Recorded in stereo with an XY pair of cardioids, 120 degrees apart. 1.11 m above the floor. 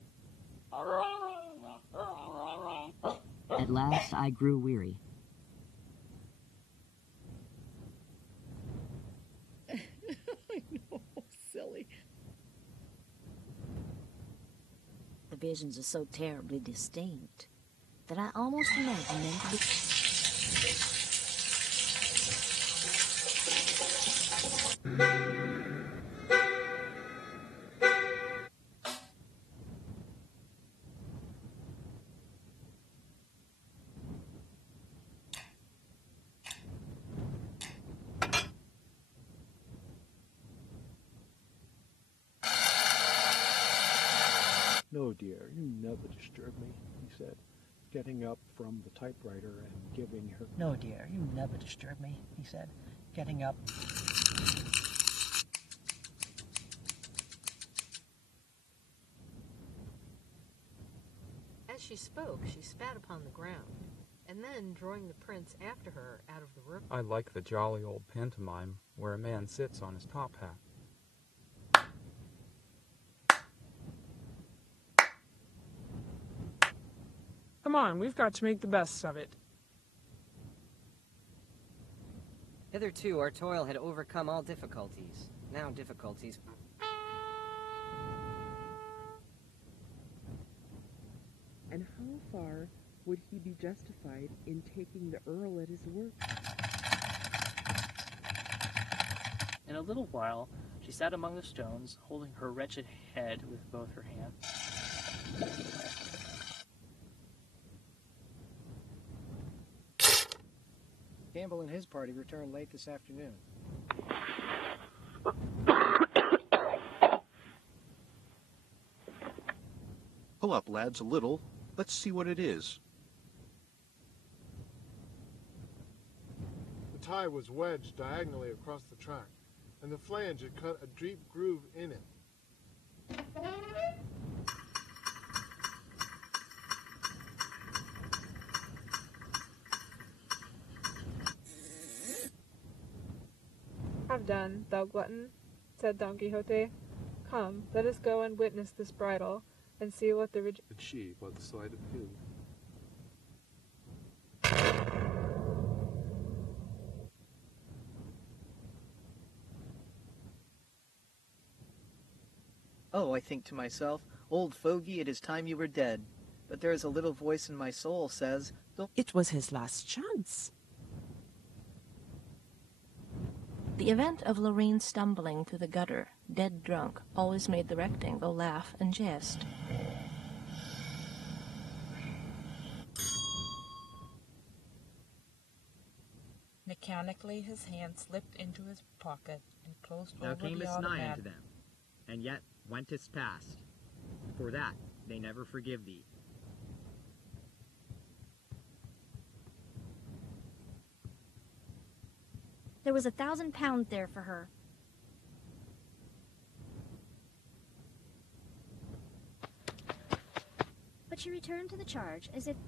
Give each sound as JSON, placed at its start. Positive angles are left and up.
{"t": 0.7, "sound": "a dog barking", "azimuth_deg": 40}
{"t": 3.6, "sound": "a man speaking", "azimuth_deg": 50}
{"t": 9.7, "sound": "a giggle", "azimuth_deg": -20}
{"t": 15.3, "sound": "a woman speaking", "azimuth_deg": -35}
{"t": 18.6, "sound": "a running tap", "azimuth_deg": -40}
{"t": 24.9, "sound": "a car horn", "azimuth_deg": 40}
{"t": 28.9, "sound": "a snare drum", "azimuth_deg": 15}
{"t": 35.3, "sound": "a finger snap", "azimuth_deg": 10}
{"t": 38.2, "sound": "a clink", "azimuth_deg": 15}
{"t": 42.4, "sound": "sawing", "azimuth_deg": 65}
{"t": 44.9, "sound": "a man speaking", "azimuth_deg": 50}
{"t": 50.6, "sound": "a man speaking", "azimuth_deg": -20}
{"t": 53.7, "sound": "crumpling", "azimuth_deg": 60}
{"t": 55.5, "sound": "scissors", "azimuth_deg": 50}
{"t": 61.7, "sound": "a woman speaking", "azimuth_deg": -45}
{"t": 66.9, "sound": "a man speaking", "azimuth_deg": 25}
{"t": 71.7, "sound": "a clap", "azimuth_deg": -10}
{"t": 77.7, "sound": "a woman speaking", "azimuth_deg": 10}
{"t": 82.7, "sound": "a man speaking", "azimuth_deg": -60}
{"t": 86.5, "sound": "a trumpet", "azimuth_deg": -65}
{"t": 91.7, "sound": "a woman speaking", "azimuth_deg": 65}
{"t": 96.2, "sound": "typing on a keyboard", "azimuth_deg": 25}
{"t": 99.7, "sound": "a man speaking", "azimuth_deg": 20}
{"t": 104.4, "sound": "a toilet flushing", "azimuth_deg": 65}
{"t": 110.0, "sound": "tearing paper", "azimuth_deg": -30}
{"t": 111.3, "sound": "a man speaking", "azimuth_deg": 30}
{"t": 113.9, "sound": "a cough", "azimuth_deg": -50}
{"t": 120.4, "sound": "a man speaking", "azimuth_deg": -45}
{"t": 126.9, "sound": "a man speaking", "azimuth_deg": 50}
{"t": 133.1, "sound": "a squeak", "azimuth_deg": 55}
{"t": 134.5, "sound": "a rattle", "azimuth_deg": 50}
{"t": 141.4, "sound": "a zipper", "azimuth_deg": -55}
{"t": 144.1, "sound": "a woman speaking", "azimuth_deg": -40}
{"t": 150.7, "sound": "a man speaking", "azimuth_deg": 10}
{"t": 154.4, "sound": "an explosion", "azimuth_deg": -65}
{"t": 162.9, "sound": "a man speaking", "azimuth_deg": 0}
{"t": 169.0, "sound": "a woman speaking", "azimuth_deg": -20}
{"t": 173.8, "sound": "a woman speaking", "azimuth_deg": -55}
{"t": 179.2, "sound": "breathing", "azimuth_deg": -30}
{"t": 182.9, "sound": "a bell", "azimuth_deg": 5}
{"t": 186.7, "sound": "a woman speaking", "azimuth_deg": 65}
{"t": 190.2, "sound": "a man speaking", "azimuth_deg": 45}
{"t": 197.1, "sound": "running footsteps", "azimuth_deg": 50}
{"t": 202.8, "sound": "a woman speaking", "azimuth_deg": 45}
{"t": 209.4, "sound": "footsteps", "azimuth_deg": 60}
{"t": 211.1, "sound": "a woman speaking", "azimuth_deg": 25}